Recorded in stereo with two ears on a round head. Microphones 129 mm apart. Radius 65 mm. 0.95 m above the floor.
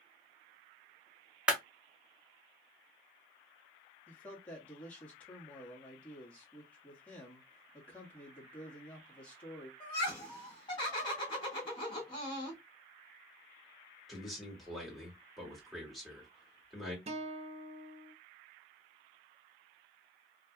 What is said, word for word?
He felt that delicious turmoil of ideas, which with him accompanied the building up of a story. To listening politely, but with great reserve, to my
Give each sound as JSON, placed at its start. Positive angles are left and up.
{"t": 1.5, "sound": "a clap", "side_deg": -5, "distance_m": 0.8}
{"t": 4.1, "sound": "a man speaking", "side_deg": 10, "distance_m": 1.6}
{"t": 9.8, "sound": "laughter", "side_deg": 30, "distance_m": 1.3}
{"t": 14.1, "sound": "a man speaking", "side_deg": 0, "distance_m": 2.0}
{"t": 17.1, "sound": "a guitar", "side_deg": -45, "distance_m": 0.5}